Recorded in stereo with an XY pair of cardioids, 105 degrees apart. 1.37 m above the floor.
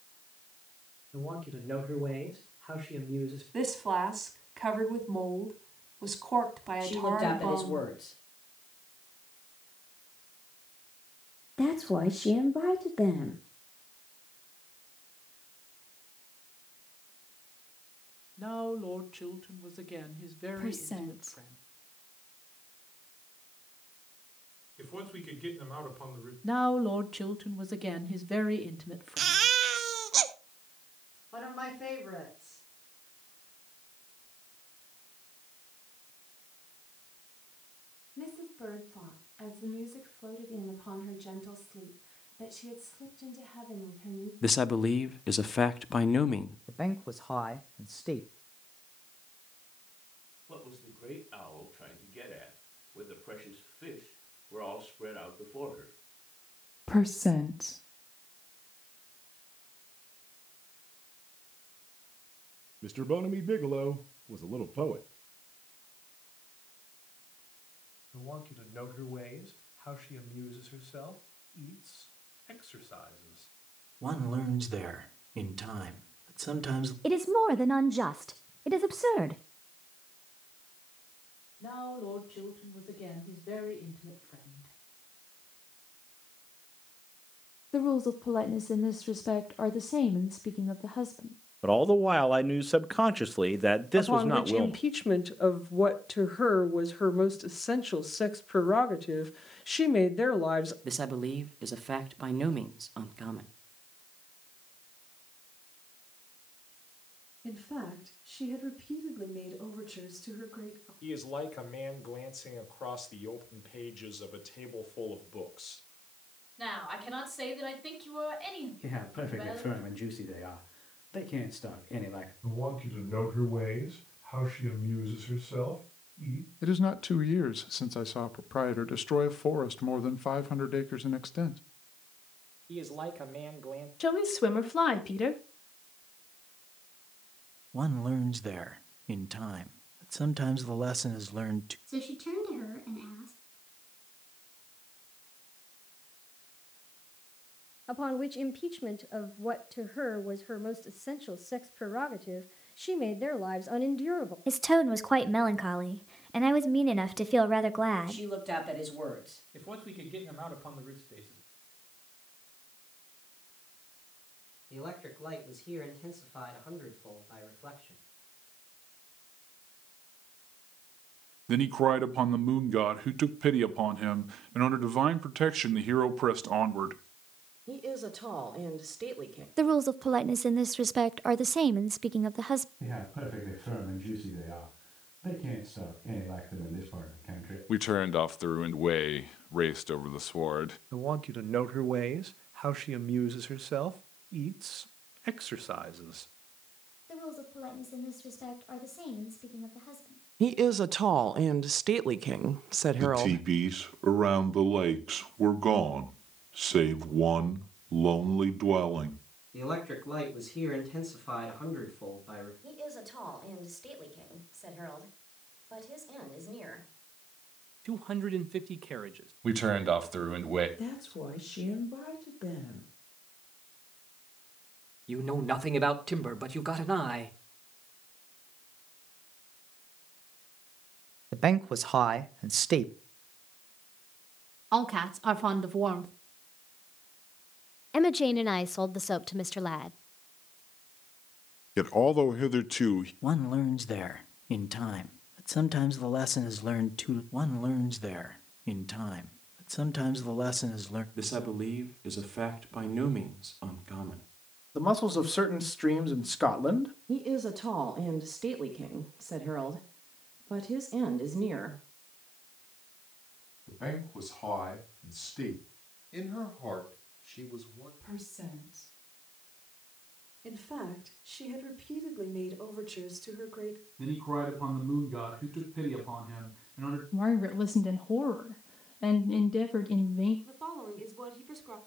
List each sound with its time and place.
1.1 s a man speaking: 5° left, 3 m
3.5 s a woman speaking: 30° right, 3 m
6.8 s a woman speaking: 65° left, 4 m
11.6 s a woman speaking: 25° left, 1.4 m
18.4 s a woman speaking: 5° left, 2 m
20.6 s a woman speaking: 20° left, 2 m
24.8 s a man speaking: straight ahead, 5.5 m
26.4 s a woman speaking: 5° left, 1.7 m
29.2 s a baby crying: 60° right, 0.8 m
31.3 s a woman speaking: 35° left, 5.5 m
38.2 s a woman speaking: 25° left, 8 m
44.4 s a man speaking: 40° left, 0.9 m
46.7 s a man speaking: 5° left, 0.6 m
50.5 s a man speaking: 10° left, 4 m
56.9 s a woman speaking: 20° left, 0.9 m
62.8 s a man speaking: 35° right, 0.8 m
68.1 s a man speaking: 45° left, 3.5 m
74.0 s a man speaking: 40° right, 1.8 m
77.0 s a woman speaking: 15° right, 0.6 m
81.6 s a woman speaking: 60° left, 3.5 m
87.7 s a woman speaking: 45° left, 0.9 m
91.6 s a man speaking: straight ahead, 0.7 m
94.0 s a woman speaking: 30° left, 1.3 m
100.8 s a man speaking: 35° right, 1.2 m
107.4 s a woman speaking: 10° left, 8 m
111.0 s a man speaking: 55° left, 2.5 m
116.6 s a woman speaking: straight ahead, 8 m
118.8 s a man speaking: 50° left, 3.5 m
122.4 s a man speaking: 5° right, 7 m
126.6 s a man speaking: 55° left, 1.0 m
132.7 s a man speaking: 40° right, 1.5 m
134.0 s a woman speaking: 50° left, 1.7 m
137.7 s a man speaking: 30° right, 0.6 m
141.9 s a woman speaking: 10° right, 8 m
147.9 s a woman speaking: 15° left, 0.9 m
154.5 s a woman speaking: 10° right, 0.8 m
158.1 s a woman speaking: 5° left, 6.5 m
159.5 s a man speaking: straight ahead, 2.5 m
164.7 s a man speaking: 30° left, 4.5 m
171.5 s a man speaking: 65° right, 0.9 m
177.7 s a woman speaking: 30° right, 2 m
179.6 s a woman speaking: 40° right, 0.5 m
182.8 s a man speaking: 15° right, 4.5 m
187.7 s a man speaking: 70° left, 0.5 m
190.9 s a man speaking: 60° right, 0.8 m
197.1 s a woman speaking: 45° left, 2.5 m
200.4 s a woman speaking: 55° right, 0.5 m
203.0 s a man speaking: 55° right, 1.3 m
209.5 s a man speaking: 20° left, 10 m
212.6 s a woman speaking: straight ahead, 5 m
217.8 s a man speaking: 55° right, 0.9 m
219.4 s a man speaking: 45° right, 1.9 m
220.8 s a woman speaking: 55° left, 2 m
225.1 s a man speaking: 15° right, 1.7 m
231.3 s a man speaking: 55° right, 0.8 m
234.7 s a woman speaking: 40° right, 1.2 m
237.9 s a woman speaking: 25° left, 0.5 m
241.8 s a man speaking: 40° left, 0.5 m
243.2 s a man speaking: 60° left, 0.7 m
247.3 s a man speaking: 10° left, 0.9 m
251.2 s a man speaking: 35° right, 1.7 m
254.8 s a man speaking: 20° left, 1.7 m
257.1 s a woman speaking: 30° right, 1.5 m
263.7 s a man speaking: 35° left, 7 m
266.1 s a man speaking: 30° left, 6 m
268.0 s a woman speaking: straight ahead, 5 m
270.4 s a woman speaking: 5° right, 3.5 m
274.0 s a man speaking: 20° right, 4 m
277.1 s a woman speaking: 35° left, 1.2 m
280.4 s a woman speaking: 25° right, 3.5 m